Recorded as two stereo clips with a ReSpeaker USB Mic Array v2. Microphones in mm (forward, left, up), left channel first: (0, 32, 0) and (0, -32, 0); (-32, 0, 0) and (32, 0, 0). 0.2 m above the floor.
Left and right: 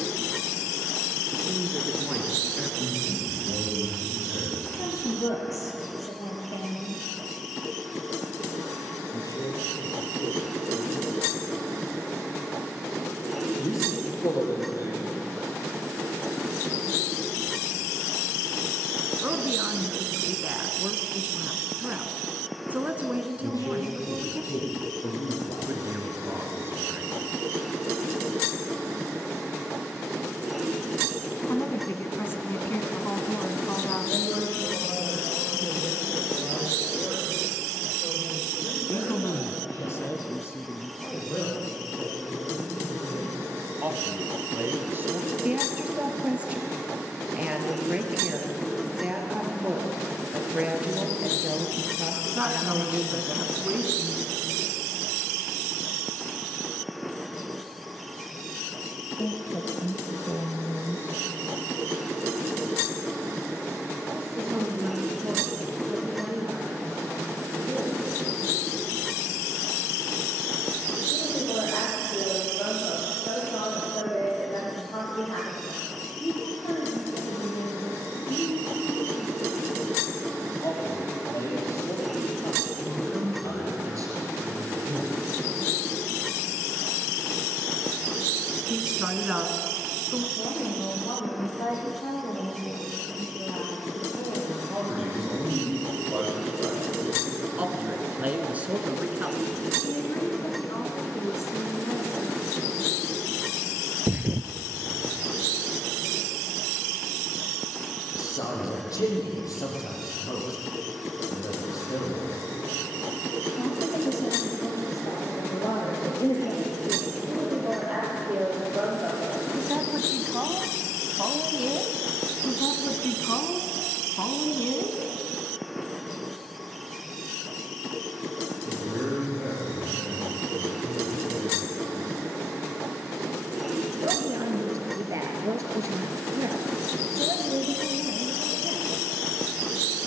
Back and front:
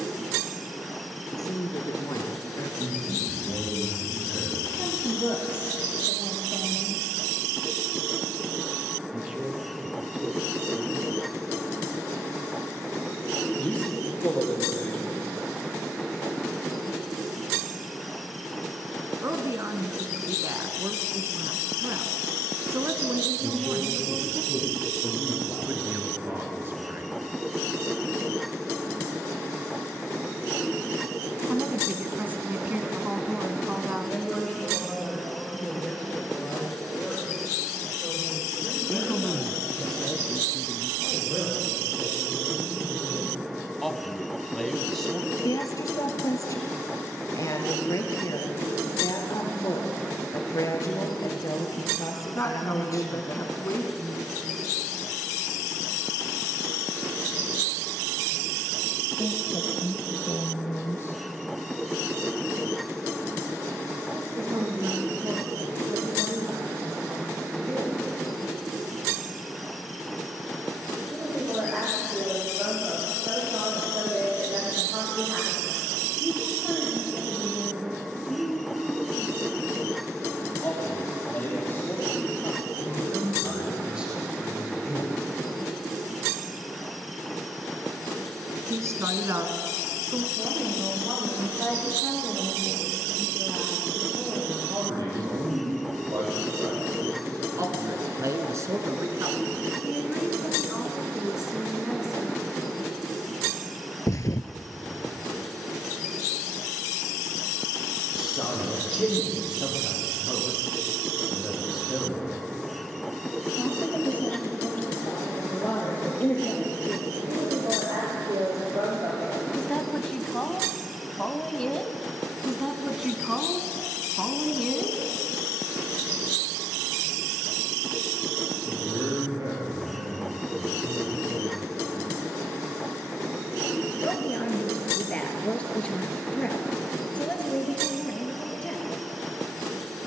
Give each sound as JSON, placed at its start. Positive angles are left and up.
{"t": 1.3, "sound": "a man speaking", "azimuth_deg": 175, "distance_m": 3.5}
{"t": 2.8, "sound": "a man speaking", "azimuth_deg": 60, "distance_m": 8.5}
{"t": 4.7, "sound": "a woman speaking", "azimuth_deg": 70, "distance_m": 4.5}
{"t": 9.1, "sound": "a man speaking", "azimuth_deg": 75, "distance_m": 4.0}
{"t": 13.6, "sound": "a man speaking", "azimuth_deg": 110, "distance_m": 5.5}
{"t": 19.2, "sound": "a woman speaking", "azimuth_deg": -35, "distance_m": 1.7}
{"t": 23.4, "sound": "a man speaking", "azimuth_deg": 95, "distance_m": 6.5}
{"t": 25.7, "sound": "a man speaking", "azimuth_deg": -50, "distance_m": 2.5}
{"t": 31.5, "sound": "a woman speaking", "azimuth_deg": 55, "distance_m": 1.8}
{"t": 34.1, "sound": "a woman speaking", "azimuth_deg": 100, "distance_m": 9.5}
{"t": 38.9, "sound": "a man speaking", "azimuth_deg": 100, "distance_m": 1.5}
{"t": 41.0, "sound": "a man speaking", "azimuth_deg": 40, "distance_m": 6.5}
{"t": 43.8, "sound": "a man speaking", "azimuth_deg": -95, "distance_m": 1.2}
{"t": 45.4, "sound": "a woman speaking", "azimuth_deg": -160, "distance_m": 3.0}
{"t": 52.4, "sound": "a woman speaking", "azimuth_deg": -150, "distance_m": 2.0}
{"t": 59.2, "sound": "a woman speaking", "azimuth_deg": 130, "distance_m": 3.5}
{"t": 64.1, "sound": "a woman speaking", "azimuth_deg": -30, "distance_m": 8.0}
{"t": 71.1, "sound": "a woman speaking", "azimuth_deg": 50, "distance_m": 9.0}
{"t": 76.2, "sound": "a woman speaking", "azimuth_deg": 65, "distance_m": 7.0}
{"t": 80.6, "sound": "a man speaking", "azimuth_deg": 110, "distance_m": 6.0}
{"t": 82.8, "sound": "a man speaking", "azimuth_deg": -75, "distance_m": 4.0}
{"t": 88.7, "sound": "a woman speaking", "azimuth_deg": -15, "distance_m": 2.0}
{"t": 90.3, "sound": "a woman speaking", "azimuth_deg": 70, "distance_m": 7.0}
{"t": 94.5, "sound": "a man speaking", "azimuth_deg": -5, "distance_m": 8.0}
{"t": 97.6, "sound": "a man speaking", "azimuth_deg": -30, "distance_m": 2.0}
{"t": 99.8, "sound": "a woman speaking", "azimuth_deg": 80, "distance_m": 2.5}
{"t": 104.1, "sound": "a thud", "azimuth_deg": -150, "distance_m": 0.7}
{"t": 108.1, "sound": "a man speaking", "azimuth_deg": 80, "distance_m": 7.0}
{"t": 113.6, "sound": "a woman speaking", "azimuth_deg": 110, "distance_m": 5.0}
{"t": 117.3, "sound": "a woman speaking", "azimuth_deg": -25, "distance_m": 6.5}
{"t": 119.5, "sound": "a woman speaking", "azimuth_deg": -135, "distance_m": 1.0}
{"t": 122.5, "sound": "a woman speaking", "azimuth_deg": 80, "distance_m": 1.5}
{"t": 128.7, "sound": "a man speaking", "azimuth_deg": -15, "distance_m": 5.0}
{"t": 134.0, "sound": "a woman speaking", "azimuth_deg": -110, "distance_m": 3.0}